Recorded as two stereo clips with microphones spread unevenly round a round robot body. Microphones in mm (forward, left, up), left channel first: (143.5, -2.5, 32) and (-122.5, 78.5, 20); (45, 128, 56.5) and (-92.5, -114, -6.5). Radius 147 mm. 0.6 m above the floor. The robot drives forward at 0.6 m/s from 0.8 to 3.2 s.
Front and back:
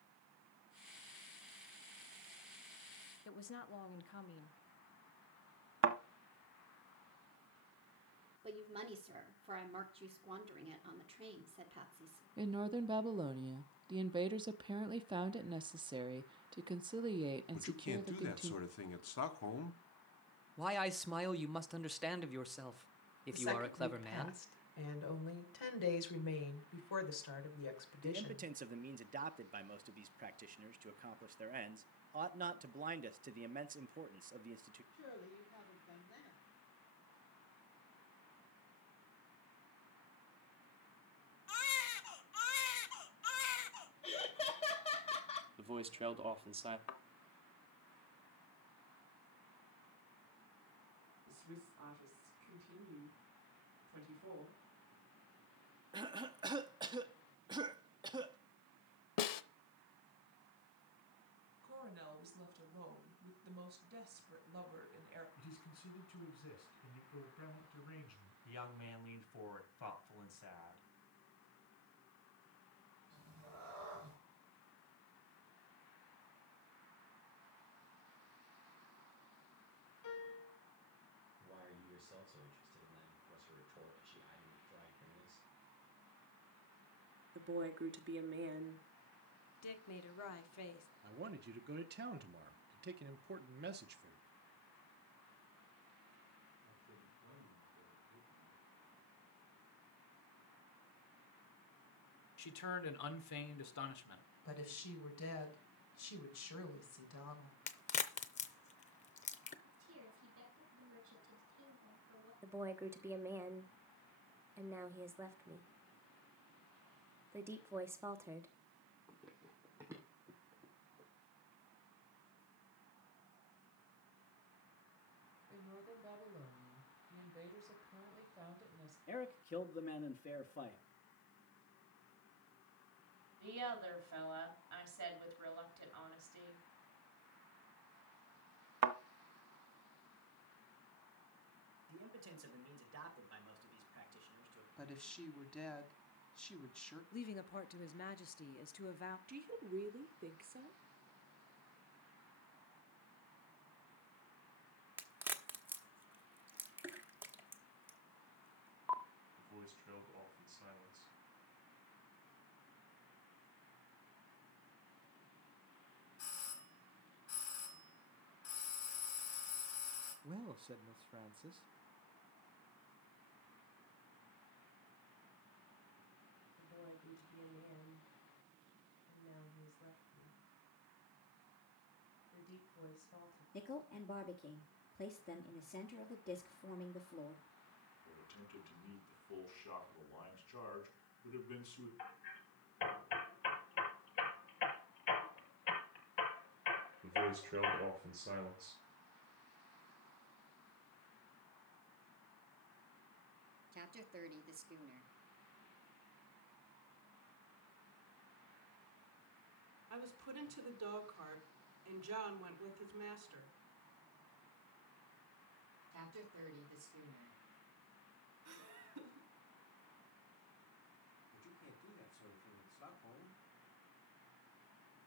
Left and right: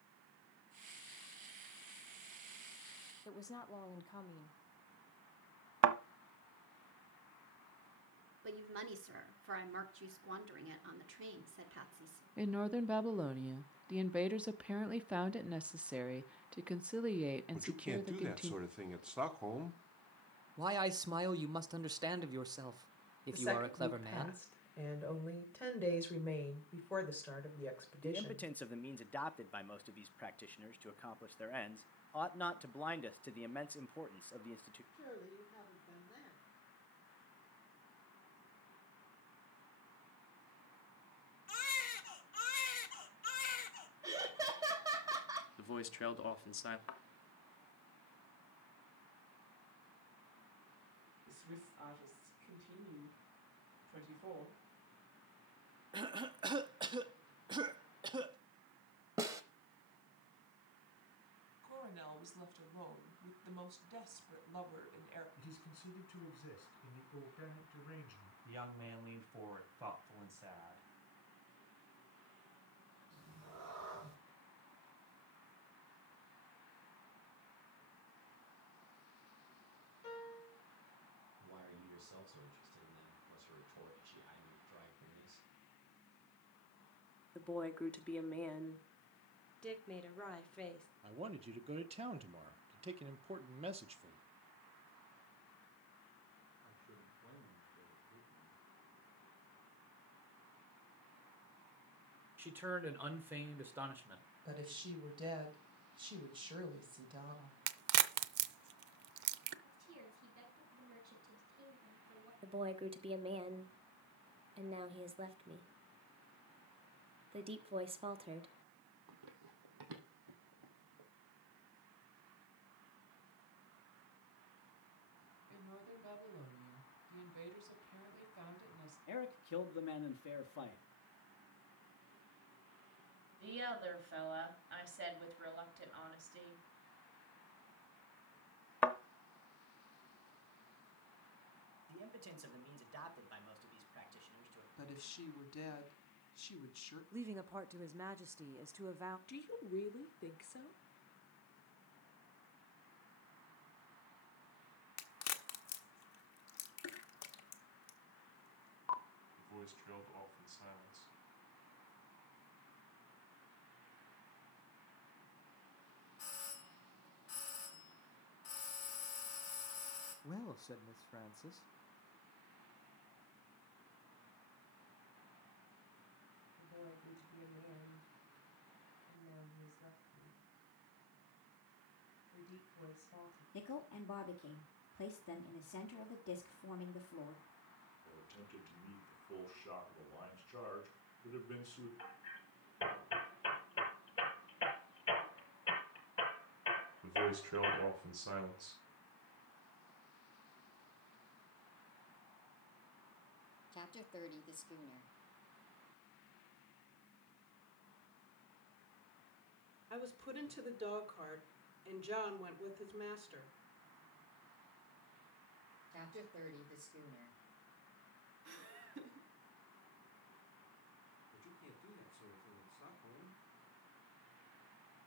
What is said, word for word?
It was not long in coming. But you've money, sir, for I marked you squandering it on the train, said Patsy. In northern Babylonia, the invaders apparently found it necessary to conciliate and but secure you can't the do that sort of thing at Stockholm. Why I smile you must understand of yourself, if the you are a clever man. Passed, and only ten days remain before the start of the expedition. The impotence of the means adopted by most of these practitioners to accomplish their ends ought not to blind us to the immense importance of the institution. Surely you haven't been there. The voice trailed off in silence. The Swiss artists continue. twenty-four. Coronel was left alone with the most desperate lover in Eric. It is considered to exist in the organic derangement. The young man leaned forward, thoughtful and sad. Why are you yourself so interested in them? Was her retort as she eyed him with dry grimace. The boy grew to be a man. Dick made a wry face. I wanted you to go to town tomorrow to take an important message for me. I shouldn't blame you for it. She turned in unfeigned astonishment. But if she were dead, she would surely see Donna. The boy grew to be a man, and now he has left me. The deep voice faltered. In northern Babylonia, the invaders apparently found it necessary. Eric killed the man in fair fight. The other fella, I said with reluctant honesty. The impotence of the means adopted by most of these practitioners to... But if she were dead, she would sure... Leaving the part to His Majesty is to avow... Do you really think so? The voice trailed off in silence. Well, said Miss Frances. The boy grew to be a man, and now he has left me. The deep voice faltered. Nickel and Barbicane placed them in the center of the disc forming the floor. Or attempted to meet the full shock of the lion's charge would have been suited. The voice trailed off in silence. Chapter thirty, The Schooner. I was put into the dog cart, and John went with his master. Chapter thirty, The Schooner. But you can't do that sort of thing in Stockholm.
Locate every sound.
3.2 s a woman speaking: 25° right, 0.9 m
5.8 s a thud: 155° right, 0.6 m
8.4 s a woman speaking: 130° right, 1.8 m
12.4 s a woman speaking: 160° right, 0.6 m
17.5 s a man speaking: 45° right, 1.1 m
20.6 s a man speaking: 115° right, 0.7 m
23.3 s a woman speaking: 30° right, 2.5 m
28.0 s a man speaking: 165° left, 0.6 m
34.9 s a man speaking: 20° right, 2.0 m
41.5 s a baby crying: 5° right, 1.0 m
44.0 s laughter: 75° right, 0.8 m
45.6 s a man speaking: 100° left, 0.9 m
46.9 s a thud: 15° left, 1.0 m
51.3 s a woman speaking: 160° right, 3 m
55.9 s a cough: 140° right, 0.6 m
59.2 s a snare drum: 35° right, 0.6 m
61.6 s a woman speaking: 140° right, 3 m
65.4 s a man speaking: 15° left, 6.5 m
68.5 s a woman speaking: 40° right, 3 m
73.1 s a cat meowing: 150° right, 3 m
80.0 s a piano: 20° right, 4.5 m
81.4 s a man speaking: 125° right, 3 m
87.3 s a woman speaking: 160° left, 1.3 m
89.6 s a woman speaking: 35° right, 1.5 m
91.0 s a man speaking: 165° right, 0.8 m
96.6 s a man speaking: 140° right, 5.5 m
102.4 s a man speaking: 40° right, 1.5 m
104.5 s a woman speaking: 50° right, 3.5 m
107.7 s a crack: 85° right, 0.5 m
109.6 s a woman speaking: 150° right, 6 m
112.4 s a woman speaking: 130° right, 1.1 m
119.1 s running footsteps: 100° right, 1.6 m; by 121.1 s 125° right, 2.5 m
125.5 s a woman speaking: 120° right, 3 m
129.1 s a man speaking: 40° left, 1.0 m
133.4 s a woman speaking: 165° right, 3.5 m
138.8 s a thud: 145° left, 0.8 m
141.9 s a man speaking: 155° right, 2.5 m
144.8 s a woman speaking: 70° left, 1.6 m
147.1 s a woman speaking: 60° right, 0.7 m
149.3 s a woman speaking: 120° left, 1.1 m
155.0 s a crack: 85° left, 1.0 m
159.4 s a man speaking: 135° right, 3.5 m
166.2 s a doorbell: straight ahead, 5.5 m
170.2 s a man speaking: 150° left, 0.6 m
176.6 s a woman speaking: 15° left, 3 m
183.5 s a woman speaking: 25° left, 1.5 m
188.1 s a man speaking: 20° right, 6 m
192.0 s hammering: 15° right, 6.5 m
197.0 s a man speaking: 140° right, 2.5 m
203.7 s a woman speaking: 140° left, 1.3 m
209.9 s a woman speaking: straight behind, 2.5 m
215.9 s a woman speaking: 175° right, 2.5 m
218.4 s laughter: 160° right, 4.5 m
221.3 s a man speaking: 5° left, 2 m